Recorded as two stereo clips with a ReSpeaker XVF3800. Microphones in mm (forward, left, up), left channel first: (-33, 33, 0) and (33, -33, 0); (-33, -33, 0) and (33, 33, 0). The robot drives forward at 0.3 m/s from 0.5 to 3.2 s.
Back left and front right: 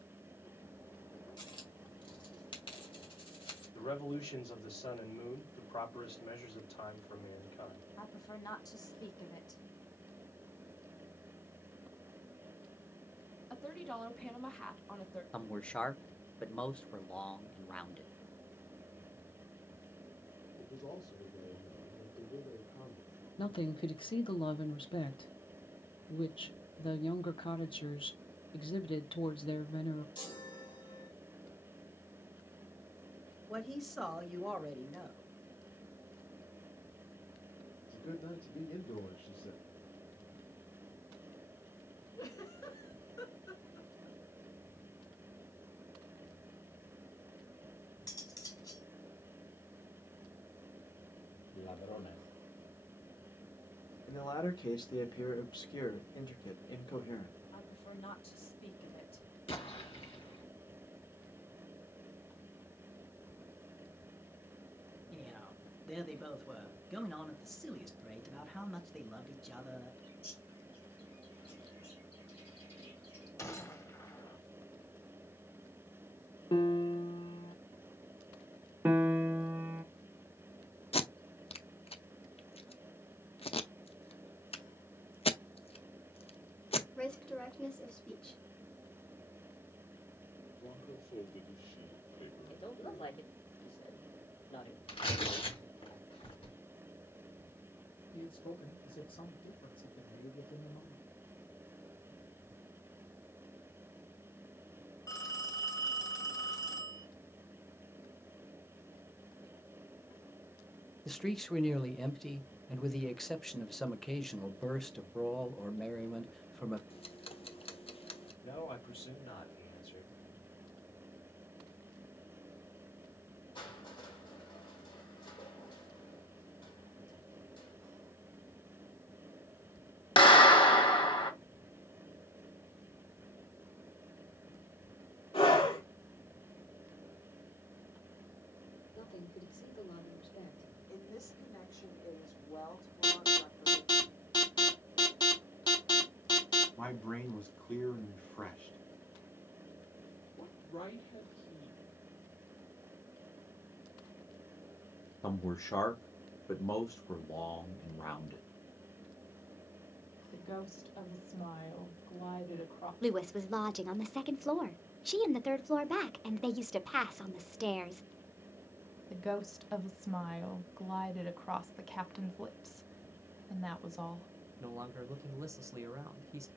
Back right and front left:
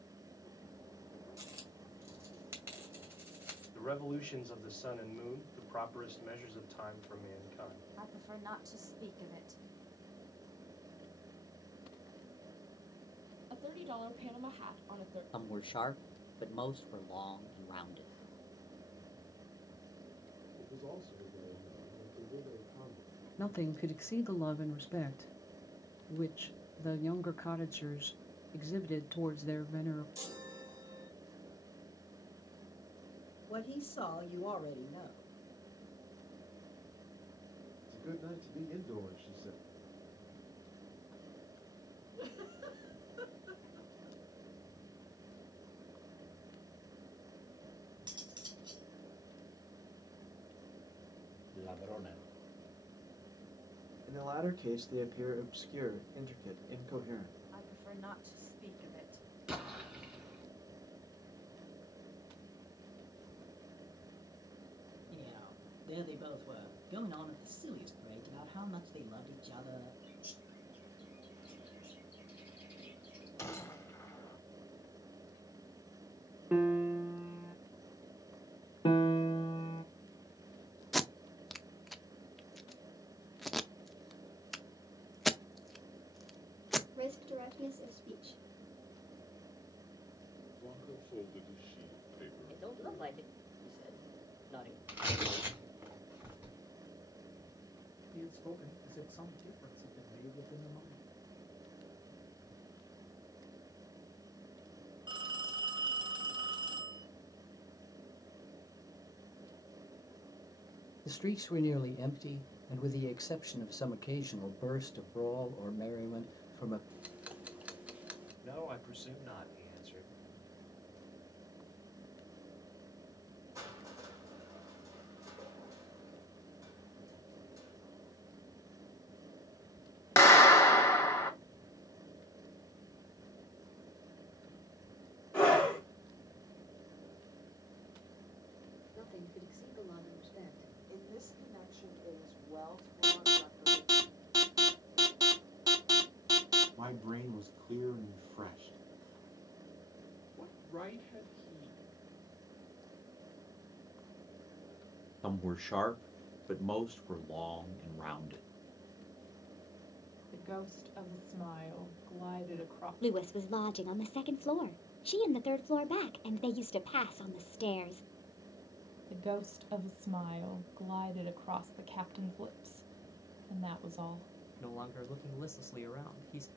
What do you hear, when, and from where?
1.4 s a dropped coin: 100° left, 2 m; by 3.6 s 115° left, 2 m
3.8 s a man speaking: 150° left, 3 m
8.0 s a woman speaking: 90° left, 1.1 m
13.5 s a woman speaking: 50° left, 1.4 m
15.3 s a man speaking: 150° right, 0.6 m
20.6 s a man speaking: 95° left, 2 m
23.4 s a woman speaking: 160° left, 1.0 m
30.1 s a chime: 100° left, 2 m
33.5 s a woman speaking: 135° right, 1.1 m
37.8 s a man speaking: 120° left, 1.2 m
42.2 s a giggle: 90° left, 1.9 m
48.1 s cutlery clinking: 85° left, 2.5 m
51.5 s a man speaking: 135° left, 0.7 m
54.1 s a man speaking: 95° left, 1.4 m
57.5 s a woman speaking: 120° left, 1.8 m
59.5 s an explosion: 125° left, 2.5 m
65.1 s a man speaking: 45° left, 1.4 m
70.0 s a bird: 120° left, 4.5 m
73.4 s a gunshot: straight behind, 1.1 m
76.5 s a piano: 115° left, 0.8 m
78.8 s a piano: 115° right, 0.7 m
80.9 s tape being pulled: 135° left, 0.6 m
87.0 s a woman speaking: 55° left, 1.9 m
90.5 s a man speaking: 150° left, 3 m
92.5 s a man speaking: 130° left, 3 m
94.9 s tearing paper: 115° left, 3.5 m
98.1 s a man speaking: 155° left, 1.7 m
105.1 s a phone ringing: 80° left, 1.7 m
111.0 s a man speaking: 140° right, 0.8 m
116.9 s ticking: 120° left, 0.7 m
118.4 s a man speaking: 140° left, 3 m
123.5 s crushing: 105° left, 3 m
130.2 s a clap: 165° left, 1.3 m
135.3 s a scream: 150° left, 4 m
138.9 s a woman speaking: 155° left, 3.5 m
140.9 s a woman speaking: 100° left, 2 m
143.0 s an alarm: 95° left, 2 m
146.8 s a man speaking: 60° left, 1.9 m
150.4 s a woman speaking: 145° left, 3 m
155.2 s a man speaking: 140° left, 0.7 m
160.3 s a woman speaking: 150° left, 2.5 m
163.0 s a woman speaking: 135° right, 0.5 m
169.1 s a woman speaking: 45° left, 0.9 m
174.6 s a man speaking: 85° right, 0.7 m